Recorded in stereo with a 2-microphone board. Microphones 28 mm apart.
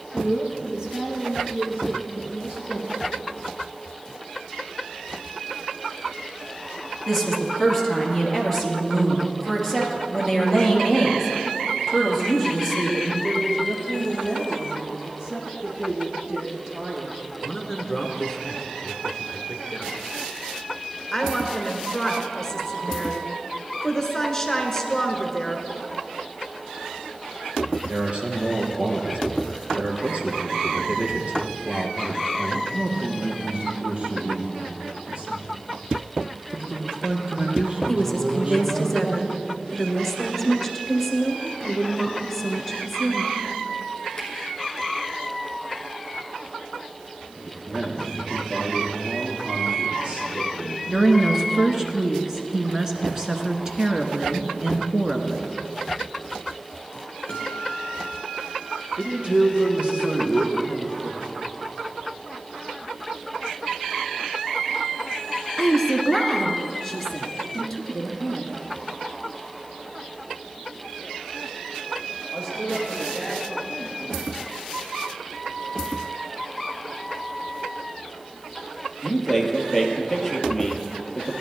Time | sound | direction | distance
0.1 | a woman speaking | 25° right (ahead or behind) | 2.5 m
7.1 | a woman speaking | centre (ahead or behind) | 2.5 m
13.2 | a woman speaking | 25° right (ahead or behind) | 3 m
17.4 | a man speaking | 20° left (ahead or behind) | 1.2 m
21.1 | a woman speaking | 20° left (ahead or behind) | 1.2 m
27.8 | a man speaking | 45° right (ahead or behind) | 1.9 m
32.7 | a man speaking | 35° right (ahead or behind) | 3 m
37.9 | a woman speaking | 5° left (ahead or behind) | 1.4 m
44.2 | a finger snap | 20° left (ahead or behind) | 4 m
47.4 | a man speaking | 30° right (ahead or behind) | 3.5 m
50.9 | a woman speaking | 20° right (ahead or behind) | 1.2 m
57.3 | a guitar | 40° left (ahead or behind) | 4.5 m
59.0 | a man speaking | 40° right (ahead or behind) | 2.5 m
65.6 | a woman speaking | 5° left (ahead or behind) | 1.4 m
72.3 | a man speaking | centre (ahead or behind) | 3.5 m
79.0 | a man speaking | 5° left (ahead or behind) | 2 m